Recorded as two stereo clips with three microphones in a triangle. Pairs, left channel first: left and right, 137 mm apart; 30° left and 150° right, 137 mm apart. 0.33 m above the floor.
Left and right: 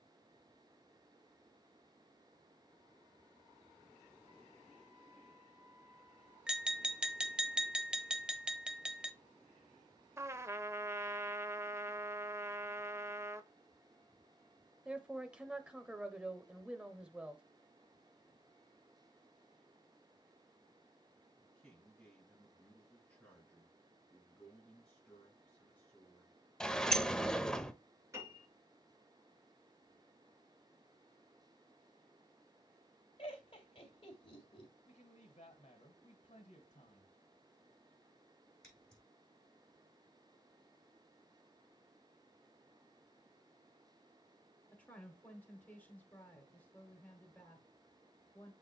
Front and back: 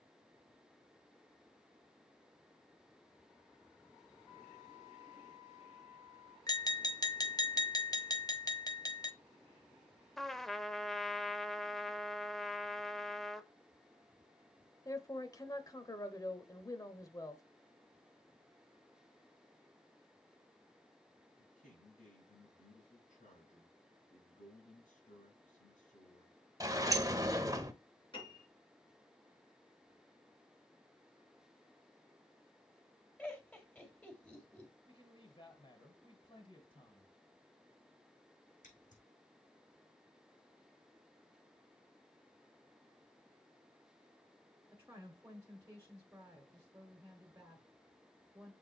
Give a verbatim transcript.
Therefore I cannot conquer Ruggedo and win all his wealth. King gave him a beautiful charger with golden stirrups and sword. We can leave that matter. We've plenty of time. A triumph when temptation's bride is slowly handed back. One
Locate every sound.
4.2 s a flute: 35° right, 5.5 m
6.5 s tapping: 10° right, 0.9 m
10.2 s a trumpet: 55° right, 0.6 m
14.8 s a man speaking: 10° right, 1.0 m
21.4 s a man speaking: 10° left, 5.5 m
26.6 s a sliding door: 170° left, 0.8 m
28.1 s a piano: 20° right, 5 m
33.2 s laughter: 105° left, 1.9 m
34.9 s a man speaking: 70° left, 1.9 m
38.6 s scissors: 5° left, 5.5 m
44.7 s a woman speaking: 155° left, 1.6 m